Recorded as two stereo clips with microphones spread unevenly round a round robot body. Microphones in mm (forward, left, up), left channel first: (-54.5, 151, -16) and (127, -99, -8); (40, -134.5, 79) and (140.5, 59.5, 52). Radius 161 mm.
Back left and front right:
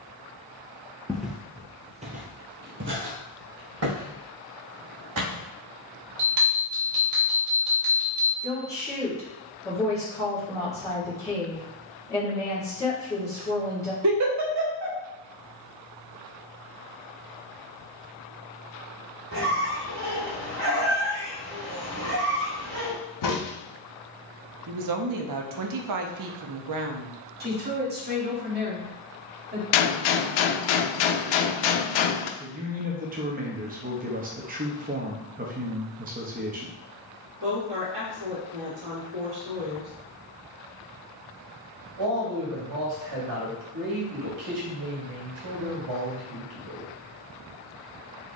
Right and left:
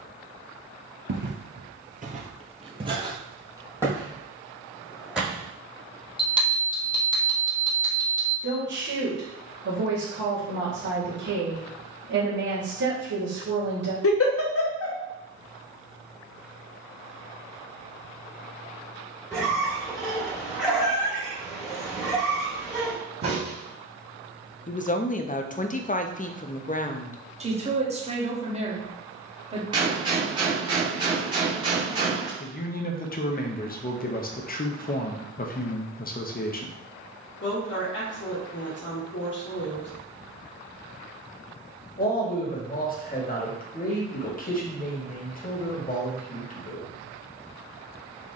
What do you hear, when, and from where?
1.1 s footsteps: 40° left, 1.1 m; by 5.4 s 25° right, 2.5 m
6.2 s a bell: 45° right, 1.7 m
8.4 s a woman speaking: 50° left, 2 m
14.0 s a giggle: 95° right, 0.9 m
19.3 s a squeak: 25° right, 2.5 m
23.2 s a crack: 120° left, 1.4 m
24.7 s a woman speaking: 60° right, 0.6 m
27.4 s a woman speaking: 5° left, 1.5 m
29.7 s a gunshot: 140° left, 0.6 m
32.4 s a man speaking: 95° right, 0.7 m
37.4 s a woman speaking: 80° right, 1.5 m
42.0 s a man speaking: 65° right, 1.7 m